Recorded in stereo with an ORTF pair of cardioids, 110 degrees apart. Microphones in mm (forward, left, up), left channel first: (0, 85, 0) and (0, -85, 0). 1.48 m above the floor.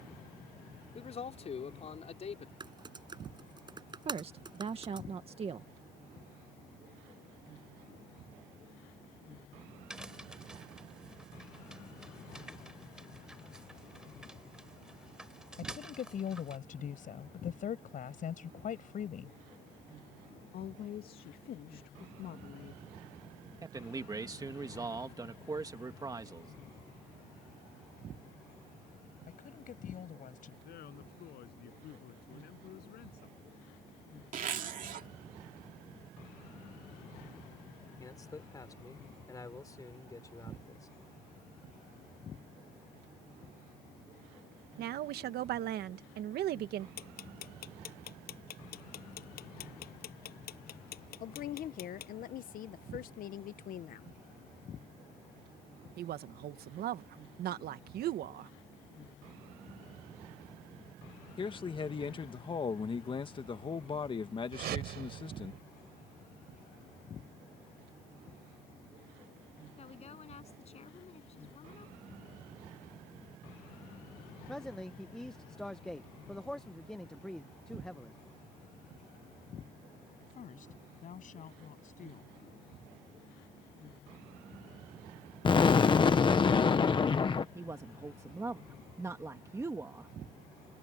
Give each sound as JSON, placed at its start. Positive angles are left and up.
{"t": 0.9, "sound": "a man speaking", "azimuth_deg": 40}
{"t": 2.6, "sound": "typing on a keyboard", "azimuth_deg": -25}
{"t": 4.0, "sound": "a woman speaking", "azimuth_deg": -35}
{"t": 9.9, "sound": "a crack", "azimuth_deg": -5}
{"t": 15.6, "sound": "a woman speaking", "azimuth_deg": 50}
{"t": 20.5, "sound": "a woman speaking", "azimuth_deg": 65}
{"t": 23.6, "sound": "a man speaking", "azimuth_deg": -20}
{"t": 29.3, "sound": "a woman speaking", "azimuth_deg": 55}
{"t": 30.6, "sound": "a man speaking", "azimuth_deg": 70}
{"t": 34.3, "sound": "a zipper", "azimuth_deg": -55}
{"t": 38.0, "sound": "a man speaking", "azimuth_deg": 20}
{"t": 44.8, "sound": "a woman speaking", "azimuth_deg": -70}
{"t": 47.0, "sound": "ticking", "azimuth_deg": 65}
{"t": 51.2, "sound": "a woman speaking", "azimuth_deg": 55}
{"t": 56.0, "sound": "a woman speaking", "azimuth_deg": -65}
{"t": 61.4, "sound": "a man speaking", "azimuth_deg": 30}
{"t": 64.5, "sound": "a whoosh", "azimuth_deg": -70}
{"t": 69.8, "sound": "a woman speaking", "azimuth_deg": 40}
{"t": 74.5, "sound": "a man speaking", "azimuth_deg": 5}
{"t": 80.3, "sound": "a woman speaking", "azimuth_deg": 50}
{"t": 85.5, "sound": "an explosion", "azimuth_deg": 30}
{"t": 87.5, "sound": "a woman speaking", "azimuth_deg": -15}